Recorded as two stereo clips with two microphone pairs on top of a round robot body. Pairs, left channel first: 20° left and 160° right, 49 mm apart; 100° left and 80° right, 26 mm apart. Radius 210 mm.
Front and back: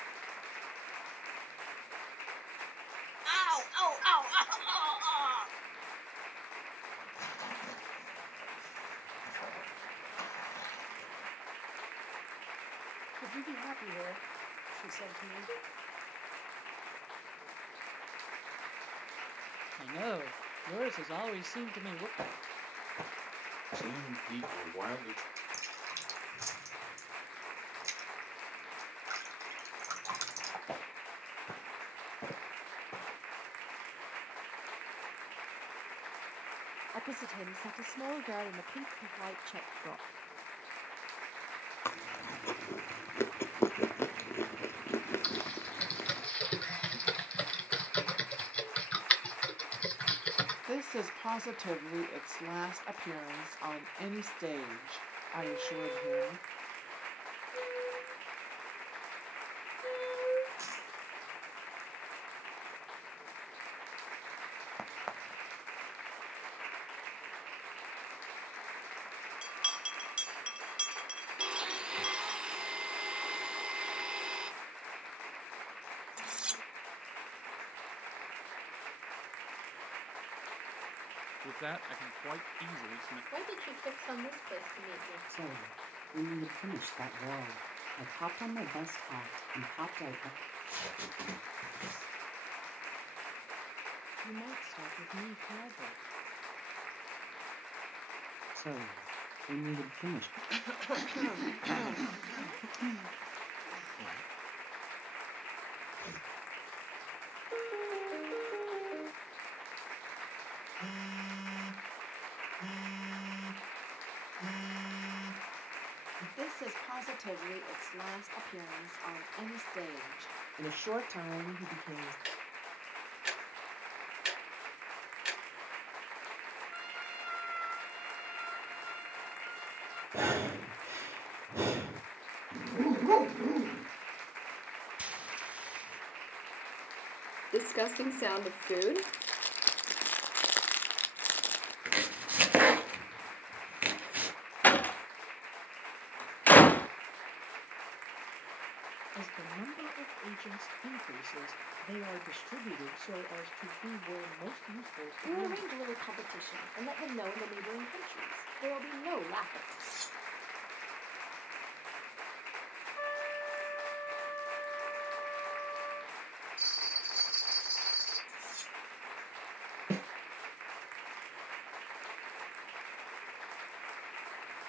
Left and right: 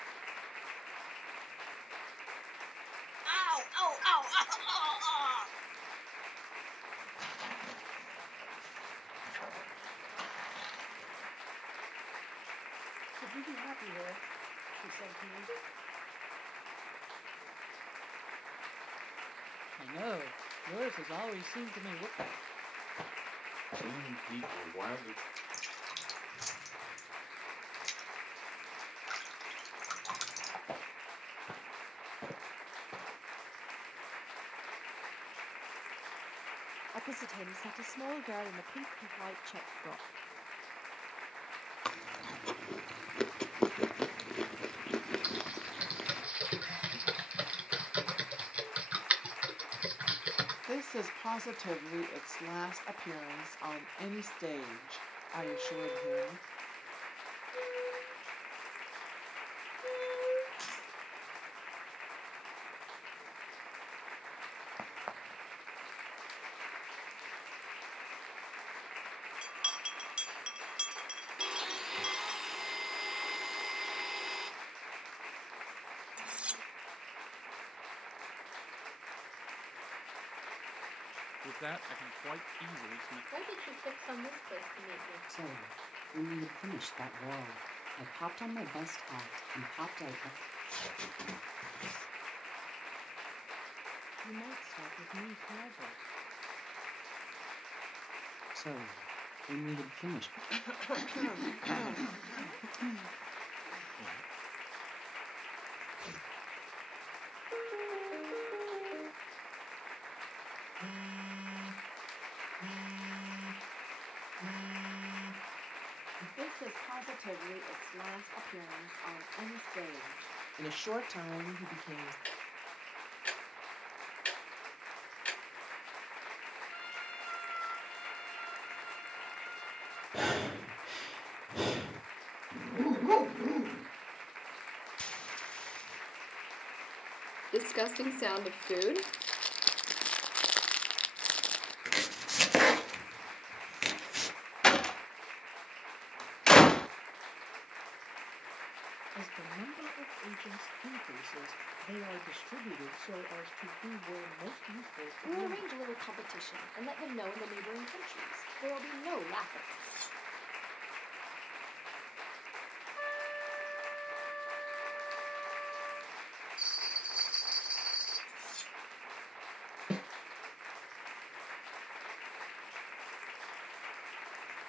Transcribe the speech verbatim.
Ow, ow, ow, ow, ow, ow. Would you be happy here? She said to me. I know. Yours has always seemed to me. Seeing people wildly. Opposite him sat a small girl in a pink and white checked frock. This is positively its last appearance on any stage, I assured him. With that, I can quite easily smell. Why did you fix on this place to meet me? So, when we had finished that wall, I popped on my best hat and popped out up. You might start with me forever. So, when we had finished. What? This is positively its last appearance on any stage. In a short time, he became. Disgusting sound of food. As the number of agents increases, they are distributed so as to be where most useful to We'll arrange a little competition and let them know in the neighboring countries. There will be no laughter.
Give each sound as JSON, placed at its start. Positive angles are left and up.
{"t": 3.2, "sound": "a shout", "azimuth_deg": -85, "distance_m": 1.1}
{"t": 7.0, "sound": "tearing paper", "azimuth_deg": 20, "distance_m": 1.2}
{"t": 13.2, "sound": "a man speaking", "azimuth_deg": -85, "distance_m": 1.8}
{"t": 15.5, "sound": "a cowbell", "azimuth_deg": 30, "distance_m": 1.4}
{"t": 19.8, "sound": "a man speaking", "azimuth_deg": -85, "distance_m": 0.9}
{"t": 22.2, "sound": "footsteps", "azimuth_deg": 160, "distance_m": 0.6}
{"t": 23.7, "sound": "a man speaking", "azimuth_deg": 105, "distance_m": 2.0}
{"t": 25.4, "sound": "dripping", "azimuth_deg": -170, "distance_m": 1.7}
{"t": 30.7, "sound": "footsteps", "azimuth_deg": 95, "distance_m": 0.7}
{"t": 36.9, "sound": "a woman speaking", "azimuth_deg": 160, "distance_m": 0.8}
{"t": 41.9, "sound": "chewing", "azimuth_deg": 45, "distance_m": 0.8}
{"t": 45.2, "sound": "typing on a keyboard", "azimuth_deg": -45, "distance_m": 1.0}
{"t": 50.7, "sound": "a woman speaking", "azimuth_deg": 145, "distance_m": 1.5}
{"t": 55.4, "sound": "a squeak", "azimuth_deg": 75, "distance_m": 0.6}
{"t": 60.6, "sound": "a dropped coin", "azimuth_deg": -170, "distance_m": 1.1}
{"t": 64.8, "sound": "a crack", "azimuth_deg": -80, "distance_m": 0.5}
{"t": 69.4, "sound": "a bell", "azimuth_deg": -115, "distance_m": 0.8}
{"t": 71.4, "sound": "a blender", "azimuth_deg": -155, "distance_m": 1.3}
{"t": 76.2, "sound": "cutlery clinking", "azimuth_deg": -110, "distance_m": 0.5}
{"t": 81.4, "sound": "a man speaking", "azimuth_deg": 155, "distance_m": 0.7}
{"t": 83.3, "sound": "a woman speaking", "azimuth_deg": -105, "distance_m": 2.5}
{"t": 85.3, "sound": "a woman speaking", "azimuth_deg": -155, "distance_m": 1.8}
{"t": 90.4, "sound": "tape being pulled", "azimuth_deg": 150, "distance_m": 4.0}
{"t": 94.2, "sound": "a woman speaking", "azimuth_deg": 140, "distance_m": 1.3}
{"t": 98.5, "sound": "a woman speaking", "azimuth_deg": -165, "distance_m": 1.2}
{"t": 100.4, "sound": "throat clearing", "azimuth_deg": 115, "distance_m": 0.9}
{"t": 106.0, "sound": "tearing paper", "azimuth_deg": -25, "distance_m": 1.9}
{"t": 107.5, "sound": "a piano", "azimuth_deg": -115, "distance_m": 0.6}
{"t": 110.8, "sound": "a phone buzzing", "azimuth_deg": -65, "distance_m": 1.3}
{"t": 116.4, "sound": "a woman speaking", "azimuth_deg": -80, "distance_m": 1.9}
{"t": 120.6, "sound": "a woman speaking", "azimuth_deg": -165, "distance_m": 1.5}
{"t": 122.2, "sound": "ticking", "azimuth_deg": 125, "distance_m": 4.0}
{"t": 126.7, "sound": "a trumpet", "azimuth_deg": 135, "distance_m": 4.0}
{"t": 130.1, "sound": "breathing", "azimuth_deg": -165, "distance_m": 2.0}
{"t": 132.5, "sound": "a dog barking", "azimuth_deg": -155, "distance_m": 2.5}
{"t": 135.0, "sound": "frying", "azimuth_deg": 140, "distance_m": 0.6}
{"t": 137.5, "sound": "crumpling", "azimuth_deg": 70, "distance_m": 0.5}
{"t": 141.8, "sound": "chopping", "azimuth_deg": -165, "distance_m": 1.4}
{"t": 144.6, "sound": "a door slam", "azimuth_deg": 60, "distance_m": 0.8}
{"t": 149.2, "sound": "a man speaking", "azimuth_deg": -50, "distance_m": 1.3}
{"t": 155.2, "sound": "a woman speaking", "azimuth_deg": 160, "distance_m": 1.9}
{"t": 159.7, "sound": "cutlery clinking", "azimuth_deg": 105, "distance_m": 2.0}
{"t": 162.9, "sound": "a trumpet", "azimuth_deg": 60, "distance_m": 1.6}
{"t": 166.6, "sound": "a bell", "azimuth_deg": -110, "distance_m": 2.5}
{"t": 168.3, "sound": "cutlery clinking", "azimuth_deg": 160, "distance_m": 3.5}
{"t": 169.9, "sound": "a snare drum", "azimuth_deg": -130, "distance_m": 2.5}